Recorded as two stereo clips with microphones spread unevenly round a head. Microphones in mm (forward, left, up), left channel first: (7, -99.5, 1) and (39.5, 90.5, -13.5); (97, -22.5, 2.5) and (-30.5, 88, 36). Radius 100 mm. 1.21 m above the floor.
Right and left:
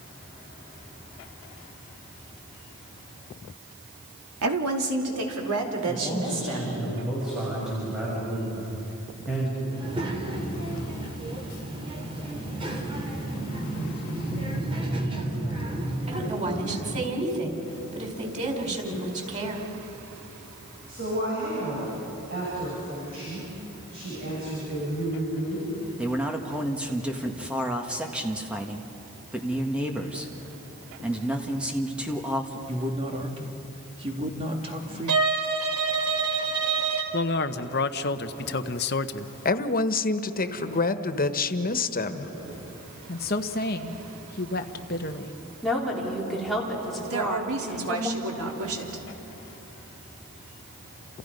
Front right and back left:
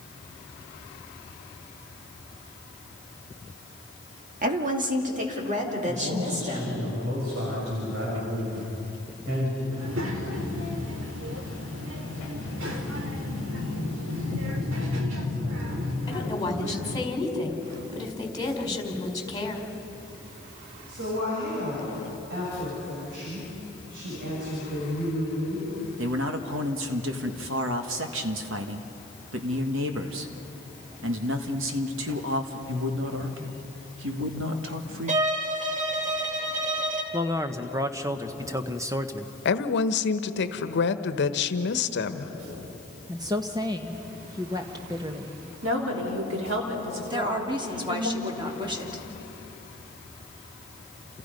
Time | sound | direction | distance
4.4 | a woman speaking | 100° left | 2.5 m
5.9 | a man speaking | 170° left | 6 m
9.7 | a child speaking | 145° left | 3 m
16.1 | a woman speaking | 25° left | 4.5 m
20.9 | a woman speaking | 125° left | 7.5 m
26.0 | a man speaking | 165° left | 1.8 m
32.7 | a man speaking | 145° left | 2.5 m
35.1 | a violin | 100° left | 2.5 m
37.1 | a man speaking | 145° right | 0.9 m
39.5 | a woman speaking | 55° right | 1.2 m
43.1 | a woman speaking | 145° right | 1.4 m
45.6 | a woman speaking | 170° left | 3.5 m
47.1 | a woman speaking | 75° left | 3.5 m